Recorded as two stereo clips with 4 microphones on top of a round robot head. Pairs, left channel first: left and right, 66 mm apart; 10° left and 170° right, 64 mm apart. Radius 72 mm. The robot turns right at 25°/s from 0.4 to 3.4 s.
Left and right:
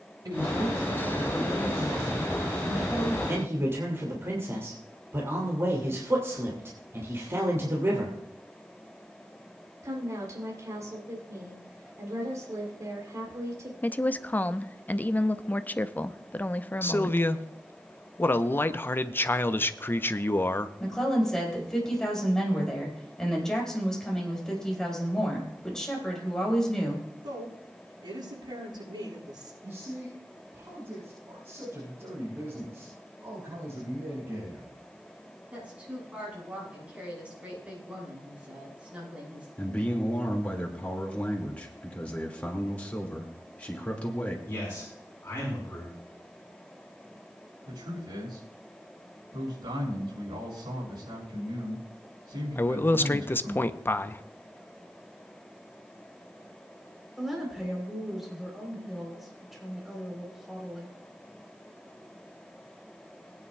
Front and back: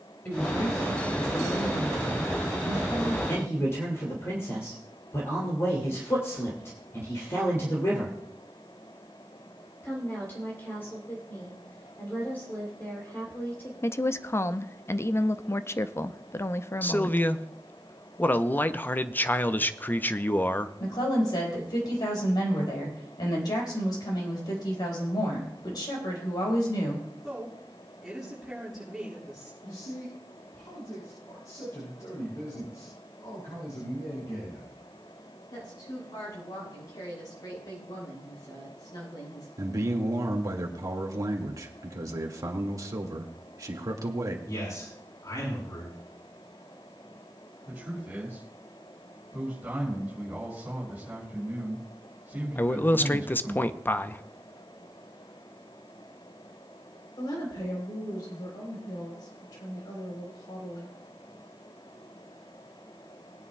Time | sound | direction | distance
0.2 | a woman speaking | 65° right | 4.5 m
3.3 | a man speaking | 40° right | 2.5 m
9.8 | a woman speaking | 50° right | 3 m
13.8 | a woman speaking | 35° left | 0.6 m
16.8 | a man speaking | 50° left | 0.7 m
20.8 | a woman speaking | 10° left | 4.5 m
27.2 | a woman speaking | 80° right | 7 m
29.6 | a man speaking | 30° right | 6.5 m
35.5 | a woman speaking | 15° right | 7 m
39.6 | a man speaking | 165° left | 2.0 m
44.5 | a man speaking | 30° left | 7.5 m
47.7 | a man speaking | 90° right | 5 m
52.5 | a man speaking | 50° left | 0.7 m
57.2 | a woman speaking | straight ahead | 3.5 m